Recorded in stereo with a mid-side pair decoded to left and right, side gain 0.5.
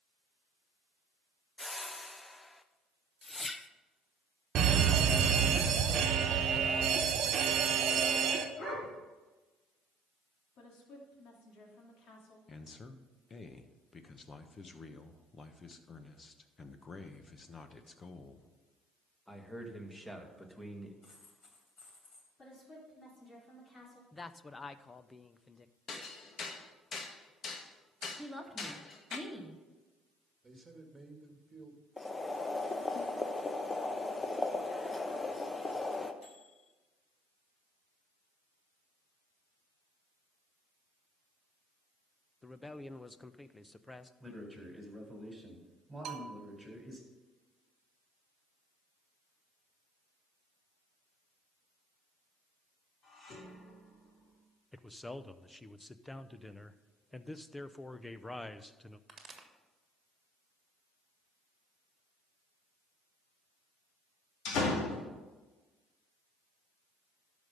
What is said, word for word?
Answer A, because life is real, life is earnest, and the grave is not its goal. I heard him shout between... But a swift messenger from the castle... That's what I call being vindictive. He loved me. Me. They said it made them feel... The rebellion was completely suppressed. Literature is revelation. Modern literature is... It was seldom that she would sit down to dinner, and this therefore gave rise to no...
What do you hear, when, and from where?
1.6 s a whoosh: 15° left, 0.7 m
4.5 s an alarm: 60° right, 1.1 m
8.6 s a dog barking: 45° left, 5 m
10.6 s a woman speaking: 60° left, 3 m
12.5 s a man speaking: 35° left, 1.1 m
19.3 s a man speaking: 5° left, 1.9 m
21.0 s a dropped coin: 45° left, 3 m
22.4 s a woman speaking: 35° left, 4.5 m
24.1 s a man speaking: 30° left, 0.6 m
25.9 s hammering: 50° left, 1.2 m
28.2 s a woman speaking: straight ahead, 2 m
30.4 s a man speaking: 25° right, 2 m
32.0 s boiling: 25° left, 0.9 m
36.2 s a microwave: 45° left, 4.5 m
42.4 s a man speaking: 20° left, 0.6 m
44.2 s a man speaking: 15° right, 4 m
46.0 s a bell: 60° right, 1.4 m
53.0 s dishes clattering: 45° left, 3 m
54.7 s a man speaking: 15° left, 0.7 m
59.1 s a pop: 35° right, 1.7 m
64.5 s a door slam: 70° left, 2.5 m